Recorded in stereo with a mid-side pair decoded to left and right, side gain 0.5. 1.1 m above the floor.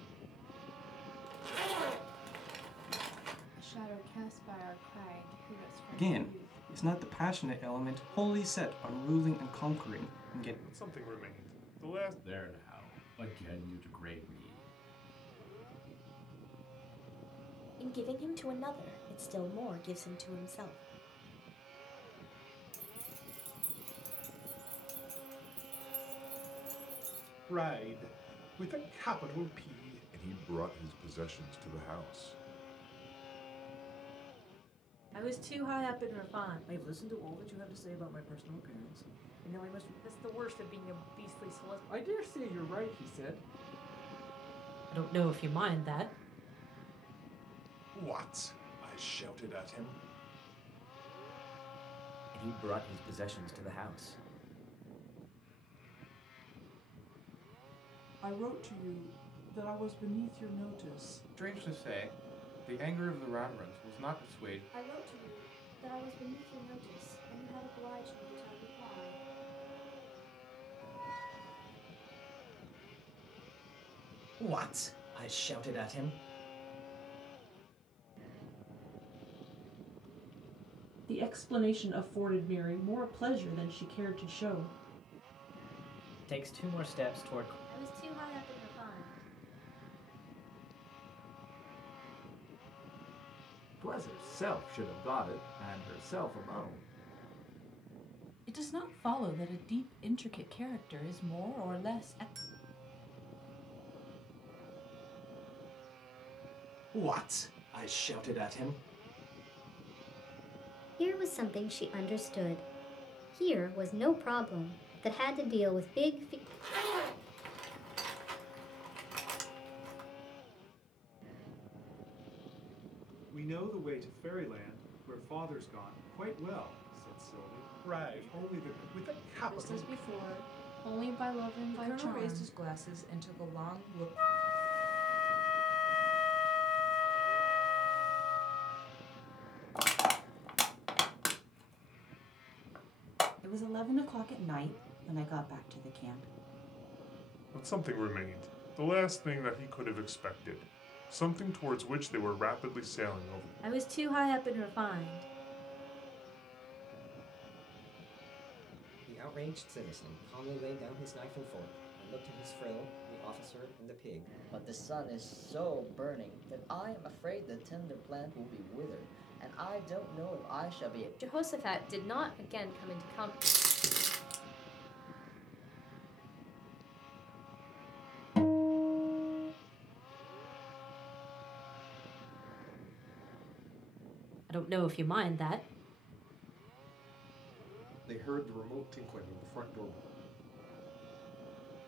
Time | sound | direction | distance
1.3 | a zipper | 40° right | 0.6 m
3.6 | a woman speaking | 65° right | 1.0 m
5.9 | a man speaking | 15° left | 0.9 m
10.6 | a man speaking | 25° left | 0.6 m
12.2 | a man speaking | 15° left | 0.9 m
17.8 | a woman speaking | 30° left | 0.6 m
22.7 | keys jangling | 65° right | 0.9 m
27.5 | a man speaking | 5° right | 0.7 m
30.1 | a man speaking | 5° right | 0.6 m
35.1 | a woman speaking | 65° right | 0.8 m
36.7 | a man speaking | 20° left | 0.8 m
40.0 | a woman speaking | 30° left | 0.6 m
41.9 | a man speaking | 15° right | 0.5 m
44.9 | a woman speaking | 50° right | 0.6 m
48.0 | a man speaking | 20° right | 0.7 m
52.3 | a man speaking | straight ahead | 0.7 m
58.2 | a woman speaking | 65° right | 1.0 m
61.4 | a man speaking | 35° right | 0.7 m
64.7 | a woman speaking | 70° right | 0.7 m
70.8 | a squeak | 65° right | 0.7 m
74.4 | a man speaking | 30° right | 0.6 m
81.1 | a woman speaking | 65° right | 0.9 m
86.3 | a man speaking | 40° left | 0.6 m
87.7 | a woman speaking | 65° right | 0.9 m
93.8 | a man speaking | 25° left | 0.8 m
98.5 | a woman speaking | 10° left | 0.8 m
102.3 | a bell | 65° right | 0.9 m
106.9 | a man speaking | 65° right | 1.0 m
111.0 | a woman speaking | 15° left | 0.7 m
116.5 | a zipper | 65° right | 0.8 m
123.3 | a man speaking | 70° right | 1.1 m
127.8 | a man speaking | 40° right | 0.7 m
129.5 | a woman speaking | 60° right | 0.6 m
131.7 | a woman speaking | 60° right | 0.6 m
134.2 | a flute | 45° left | 0.5 m
139.8 | crushing | 5° left | 0.8 m
143.4 | a woman speaking | 70° right | 1.0 m
147.5 | a man speaking | 30° left | 0.6 m
153.6 | a woman speaking | 30° right | 0.5 m
159.1 | a man speaking | 45° right | 0.6 m
164.5 | a man speaking | 35° right | 0.7 m
171.2 | a woman speaking | 25° left | 0.6 m
173.4 | a crack | 65° right | 0.7 m
178.4 | a guitar | 15° left | 0.9 m
184.5 | a woman speaking | 20° right | 0.6 m
188.1 | a man speaking | 55° right | 0.9 m